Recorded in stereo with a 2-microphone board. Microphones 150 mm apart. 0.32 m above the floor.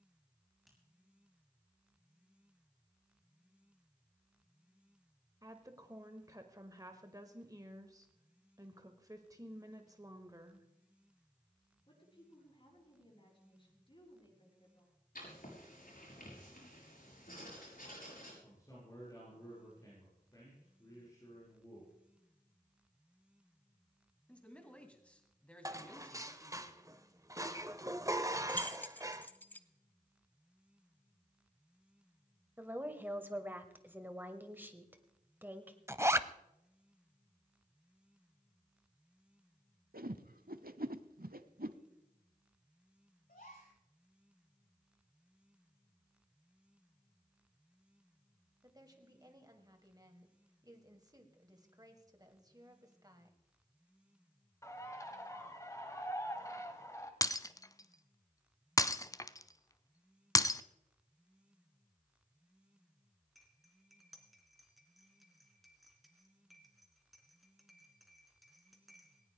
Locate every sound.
0.7 s a finger snap: centre (ahead or behind), 6 m
5.4 s a woman speaking: 25° right (ahead or behind), 1.2 m
11.9 s a woman speaking: 35° left (ahead or behind), 6.5 m
15.2 s writing: 75° left (ahead or behind), 6.5 m
18.4 s a man speaking: 25° left (ahead or behind), 7.5 m
24.3 s a man speaking: 10° left (ahead or behind), 2.0 m
25.6 s dishes clattering: 20° right (ahead or behind), 0.7 m
28.5 s keys jangling: 10° left (ahead or behind), 0.8 m
32.6 s a woman speaking: 15° right (ahead or behind), 1.5 m
35.9 s a zipper: 20° right (ahead or behind), 0.6 m
39.9 s a whoosh: 80° right, 0.7 m
43.3 s a gasp: 80° left, 6 m
48.6 s a woman speaking: 25° right (ahead or behind), 2 m
54.6 s a bird: 20° left (ahead or behind), 1.6 m
57.2 s breaking glass: 25° left (ahead or behind), 0.5 m
63.4 s cutlery clinking: centre (ahead or behind), 3 m